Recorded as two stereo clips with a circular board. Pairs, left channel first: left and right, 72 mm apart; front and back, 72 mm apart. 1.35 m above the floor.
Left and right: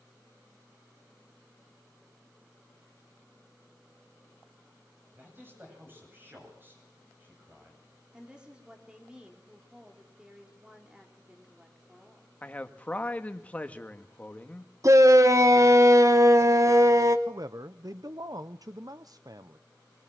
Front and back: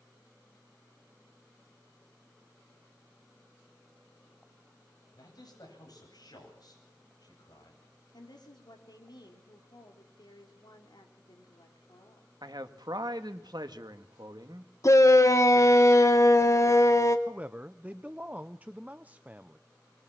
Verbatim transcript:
That is the house of shows, she cried. And this is what they mean who hold that there is one active intellect for all. I have pride and pleasure in quoting. However, they belong to the mouse family.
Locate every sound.
5.1 s a man speaking: 25° right, 9.5 m
8.1 s a woman speaking: 10° right, 4 m
12.4 s a man speaking: 160° left, 1.6 m
14.8 s a shout: 45° right, 1.0 m
17.3 s a man speaking: 115° right, 0.6 m